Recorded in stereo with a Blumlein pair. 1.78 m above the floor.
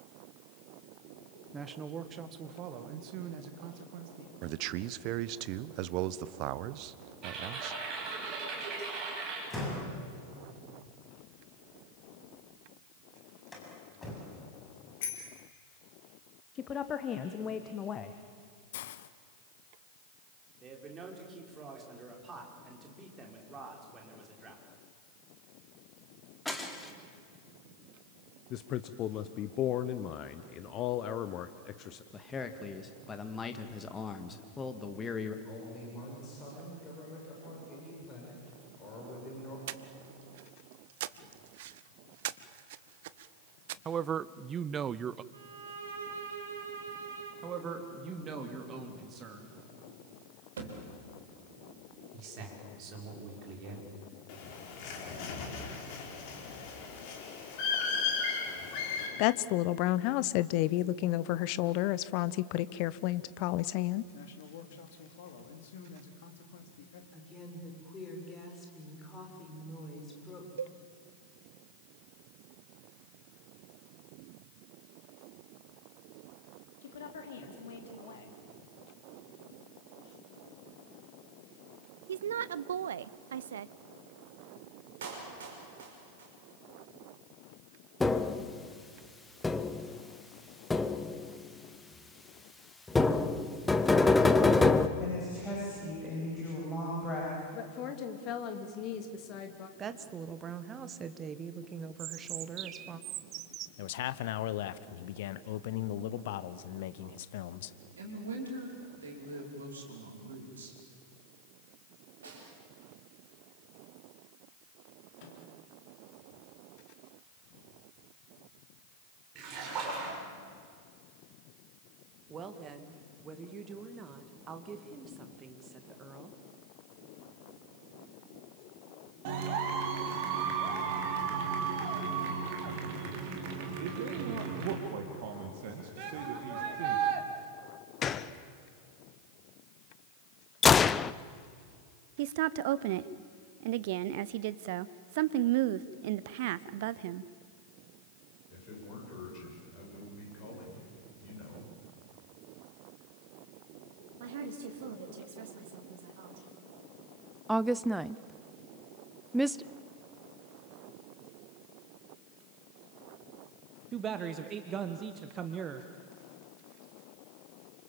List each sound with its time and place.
1.5 s a man speaking: 15° right, 1.5 m; by 4.3 s 50° right, 3 m
4.4 s a man speaking: 40° right, 0.9 m
7.2 s typing on a keyboard: 35° right, 10 m
9.5 s a door slam: 10° left, 7.5 m
15.0 s a bicycle bell: 55° left, 5 m
16.6 s a woman speaking: 25° left, 1.4 m
18.7 s a hiss: 55° left, 0.9 m
20.6 s a man speaking: 20° right, 5 m
26.4 s breaking glass: 5° left, 3 m
28.5 s a man speaking: 35° left, 0.9 m
32.1 s a man speaking: 20° left, 2 m
35.5 s a man speaking: 30° left, 7.5 m
39.7 s breathing: 55° right, 0.7 m
43.9 s a man speaking: 25° right, 0.7 m
45.3 s a violin: 70° right, 4 m
47.4 s a man speaking: 30° right, 3 m
50.6 s a thud: 65° right, 3.5 m
52.1 s a man speaking: 40° right, 5.5 m
54.3 s a bird: 45° left, 5 m
59.2 s a woman speaking: 45° left, 0.8 m
64.1 s a man speaking: 55° left, 3 m
67.1 s a woman speaking: 20° left, 6.5 m
70.6 s a cowbell: 70° right, 0.6 m
76.8 s a woman speaking: 60° left, 3.5 m
82.1 s a woman speaking: 65° right, 0.6 m
85.0 s a clap: 60° right, 6 m
88.0 s tapping: 10° left, 1.2 m
95.0 s a woman speaking: 10° left, 9 m
97.5 s a woman speaking: 40° left, 3 m
99.8 s a woman speaking: 25° right, 1.7 m
102.0 s a bird: 35° right, 0.9 m
103.8 s a man speaking: 55° left, 1.0 m
108.0 s a woman speaking: 70° right, 5.5 m
112.2 s a snare drum: 65° right, 7 m
115.2 s a microwave: 50° left, 4 m
119.3 s a splash: 35° right, 8 m
122.3 s a woman speaking: 25° right, 2.5 m
129.2 s a clap: 45° right, 4 m
133.8 s a man speaking: 50° right, 2.5 m
136.0 s a shout: 45° right, 3 m
138.0 s a gunshot: 25° left, 1.1 m
140.6 s a gunshot: 20° left, 0.6 m
142.2 s a woman speaking: 50° right, 0.8 m
148.5 s a man speaking: 40° left, 9 m
154.2 s a woman speaking: 60° right, 3.5 m
157.5 s a woman speaking: 5° right, 0.7 m
163.9 s a man speaking: 25° right, 1.3 m